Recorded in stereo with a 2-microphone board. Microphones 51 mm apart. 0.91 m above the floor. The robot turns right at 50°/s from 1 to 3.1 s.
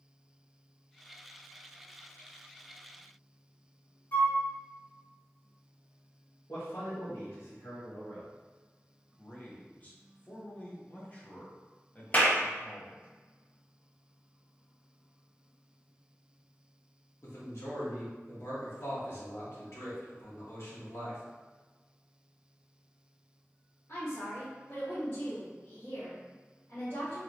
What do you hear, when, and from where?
4.1 s a flute: 40° left (ahead or behind), 0.6 m
6.5 s a man speaking: 65° left (ahead or behind), 0.8 m
9.2 s a man speaking: 30° left (ahead or behind), 0.8 m
12.1 s a clap: 35° left (ahead or behind), 0.7 m
17.2 s a man speaking: 60° left (ahead or behind), 1.2 m
23.9 s a woman speaking: 50° left (ahead or behind), 1.3 m